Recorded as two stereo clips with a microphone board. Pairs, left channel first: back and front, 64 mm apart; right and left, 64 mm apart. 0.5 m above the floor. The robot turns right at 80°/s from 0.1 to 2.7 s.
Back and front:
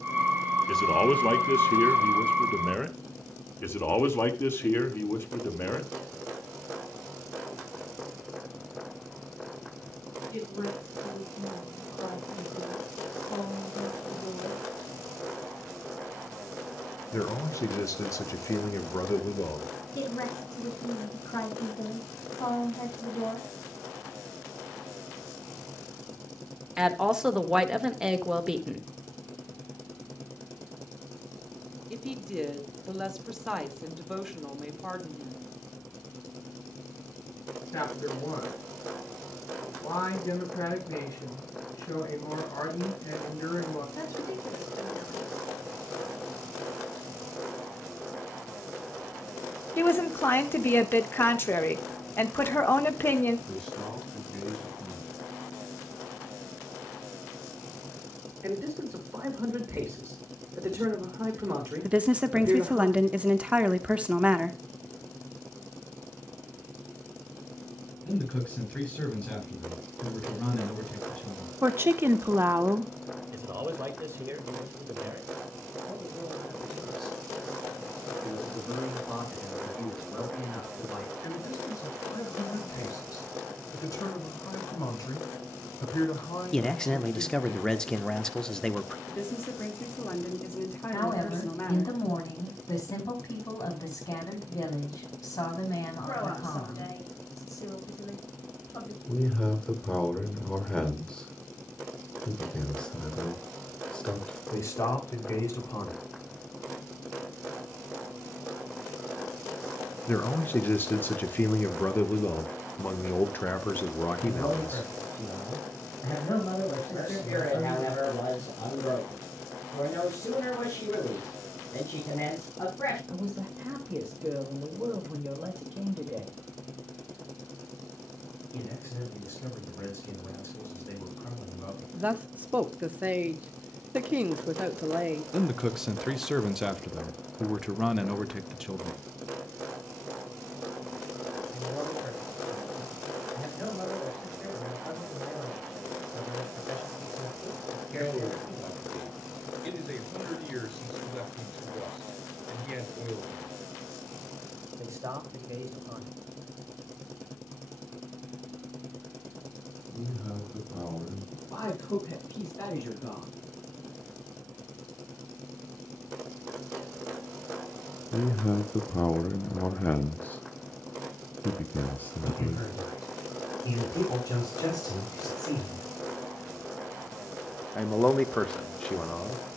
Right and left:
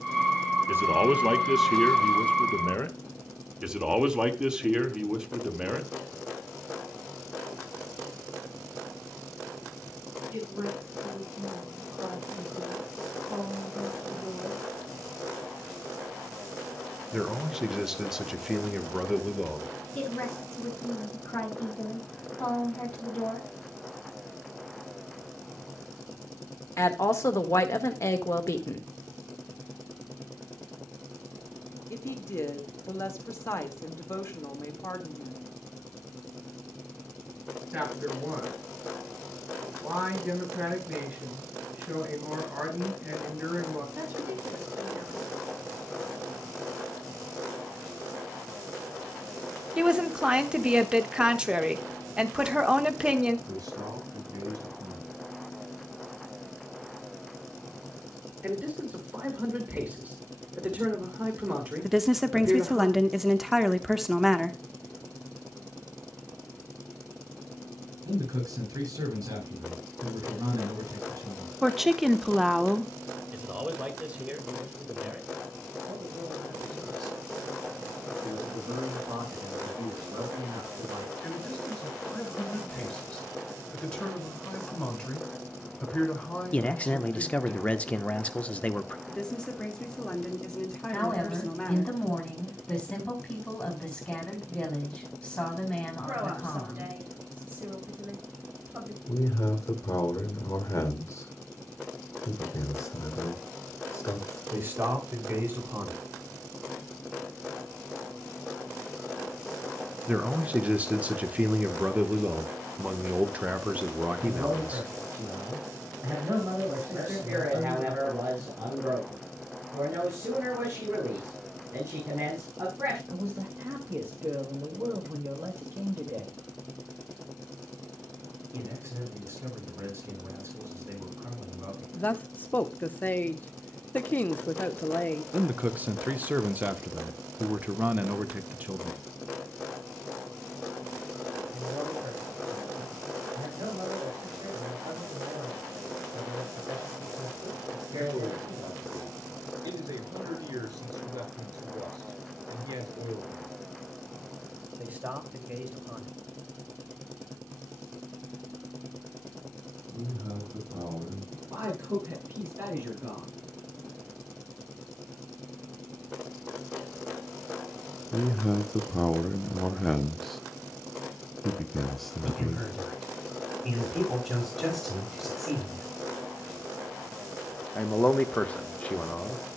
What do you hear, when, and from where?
0.7 s a man speaking: 100° left, 1.0 m; by 3.0 s 100° right, 1.0 m
3.6 s a man speaking: 160° left, 1.4 m
10.3 s a woman speaking: 145° left, 6.5 m
17.1 s a man speaking: 170° left, 1.2 m
19.9 s a woman speaking: 160° right, 5 m
26.8 s a woman speaking: 75° right, 1.3 m
31.9 s a woman speaking: 80° right, 1.4 m
37.7 s a man speaking: 155° left, 7.5 m
44.0 s a woman speaking: 140° left, 9 m
49.8 s a woman speaking: 155° left, 1.0 m
53.5 s a man speaking: 100° left, 6 m
58.4 s a man speaking: 40° left, 1.9 m
61.8 s a woman speaking: 15° left, 0.9 m
68.0 s a man speaking: 110° left, 7 m
71.6 s a woman speaking: 10° left, 0.9 m
73.3 s a man speaking: 30° left, 2 m
75.9 s a woman speaking: 95° left, 6.5 m
78.2 s a man speaking: 100° left, 8 m
81.2 s a man speaking: 165° right, 5 m
86.5 s a man speaking: 120° right, 0.8 m
89.1 s a woman speaking: 160° right, 1.4 m
90.9 s a woman speaking: 165° right, 4.5 m
96.0 s a woman speaking: 150° left, 6.5 m
99.1 s a man speaking: 110° right, 2 m
104.5 s a man speaking: 145° left, 3.5 m
110.1 s a man speaking: 145° left, 1.0 m
114.2 s a man speaking: 145° left, 6 m
116.9 s a man speaking: 135° left, 6 m
123.1 s a man speaking: 60° left, 1.7 m
128.5 s a man speaking: 135° left, 4 m
131.9 s a woman speaking: 50° right, 0.8 m
135.3 s a man speaking: 75° left, 0.8 m
141.5 s a man speaking: 95° left, 8.5 m
147.9 s a man speaking: 90° left, 10 m
154.8 s a man speaking: 30° left, 2 m
159.9 s a man speaking: 85° left, 5 m
161.3 s a man speaking: 140° left, 9 m
168.1 s a man speaking: 175° right, 0.7 m
172.2 s a man speaking: straight behind, 6.5 m
177.8 s a man speaking: 125° right, 0.9 m